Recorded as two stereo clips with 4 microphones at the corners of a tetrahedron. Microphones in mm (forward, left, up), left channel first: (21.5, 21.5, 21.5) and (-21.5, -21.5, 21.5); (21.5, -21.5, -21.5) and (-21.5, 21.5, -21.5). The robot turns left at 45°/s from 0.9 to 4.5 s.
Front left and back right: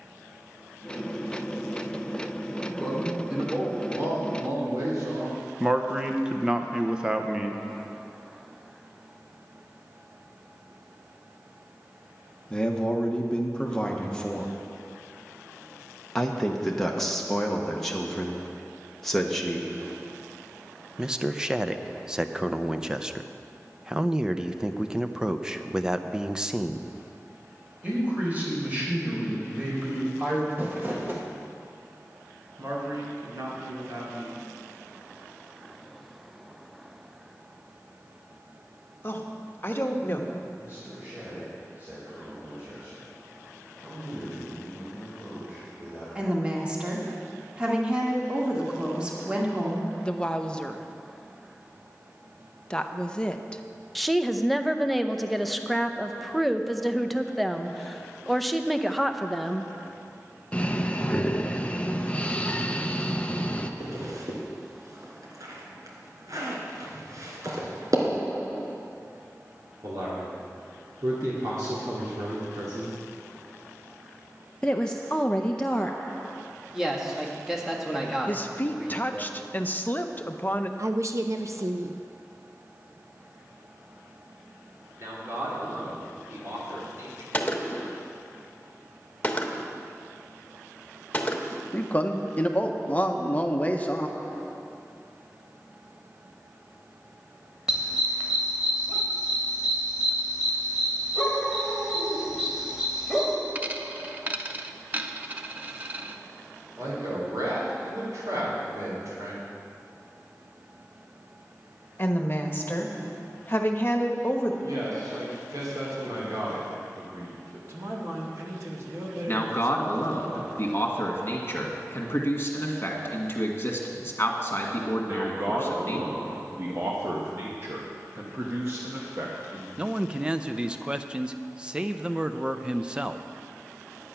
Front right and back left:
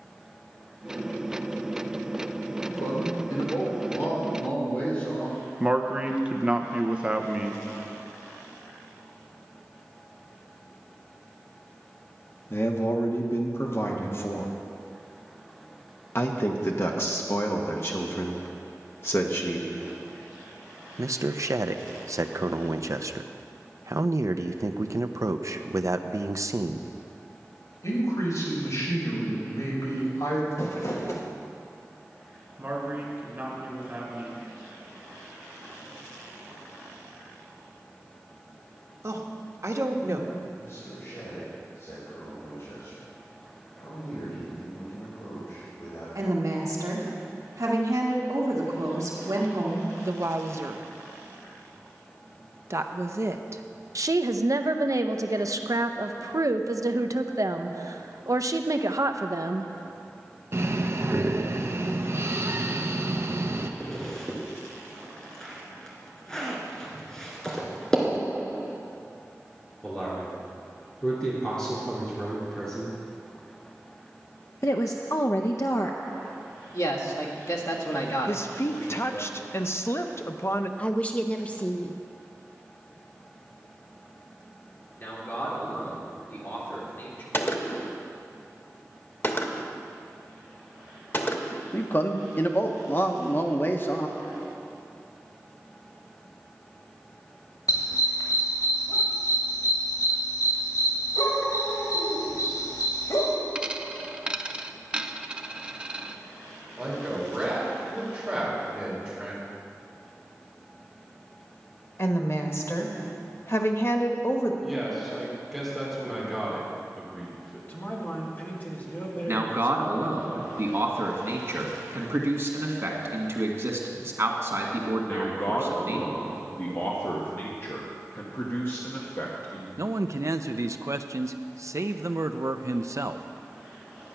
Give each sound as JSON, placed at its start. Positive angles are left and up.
{"t": 2.5, "sound": "a man speaking", "azimuth_deg": -25, "distance_m": 3.0}
{"t": 5.6, "sound": "a man speaking", "azimuth_deg": 170, "distance_m": 0.8}
{"t": 12.5, "sound": "a man speaking", "azimuth_deg": -25, "distance_m": 1.1}
{"t": 16.1, "sound": "a man speaking", "azimuth_deg": -35, "distance_m": 0.9}
{"t": 21.0, "sound": "a man speaking", "azimuth_deg": 150, "distance_m": 0.5}
{"t": 27.8, "sound": "a man speaking", "azimuth_deg": -70, "distance_m": 4.0}
{"t": 30.5, "sound": "crumpling", "azimuth_deg": -80, "distance_m": 1.3}
{"t": 32.6, "sound": "a man speaking", "azimuth_deg": -170, "distance_m": 3.5}
{"t": 39.0, "sound": "a woman speaking", "azimuth_deg": 100, "distance_m": 1.1}
{"t": 40.6, "sound": "a man speaking", "azimuth_deg": -80, "distance_m": 5.0}
{"t": 46.1, "sound": "a woman speaking", "azimuth_deg": 155, "distance_m": 1.7}
{"t": 50.0, "sound": "a woman speaking", "azimuth_deg": 115, "distance_m": 0.7}
{"t": 54.0, "sound": "a woman speaking", "azimuth_deg": 135, "distance_m": 0.6}
{"t": 60.5, "sound": "breathing", "azimuth_deg": 110, "distance_m": 0.6}
{"t": 63.8, "sound": "a zipper", "azimuth_deg": -125, "distance_m": 2.5}
{"t": 69.8, "sound": "a man speaking", "azimuth_deg": -125, "distance_m": 2.0}
{"t": 74.6, "sound": "a woman speaking", "azimuth_deg": -25, "distance_m": 0.5}
{"t": 76.7, "sound": "a man speaking", "azimuth_deg": -50, "distance_m": 1.8}
{"t": 78.3, "sound": "a woman speaking", "azimuth_deg": -10, "distance_m": 0.6}
{"t": 80.8, "sound": "a woman speaking", "azimuth_deg": -110, "distance_m": 0.6}
{"t": 85.0, "sound": "a man speaking", "azimuth_deg": -100, "distance_m": 3.5}
{"t": 87.3, "sound": "a gunshot", "azimuth_deg": -10, "distance_m": 0.9}
{"t": 91.7, "sound": "a man speaking", "azimuth_deg": -10, "distance_m": 0.9}
{"t": 97.7, "sound": "a dog barking", "azimuth_deg": -55, "distance_m": 2.0}
{"t": 103.5, "sound": "a dropped coin", "azimuth_deg": -165, "distance_m": 0.5}
{"t": 106.8, "sound": "a man speaking", "azimuth_deg": -150, "distance_m": 4.0}
{"t": 112.0, "sound": "a woman speaking", "azimuth_deg": -5, "distance_m": 1.3}
{"t": 114.6, "sound": "a man speaking", "azimuth_deg": -135, "distance_m": 2.5}
{"t": 117.7, "sound": "a man speaking", "azimuth_deg": -105, "distance_m": 1.9}
{"t": 119.3, "sound": "a man speaking", "azimuth_deg": 95, "distance_m": 1.6}
{"t": 125.0, "sound": "a man speaking", "azimuth_deg": -90, "distance_m": 1.1}
{"t": 129.8, "sound": "a man speaking", "azimuth_deg": 155, "distance_m": 0.5}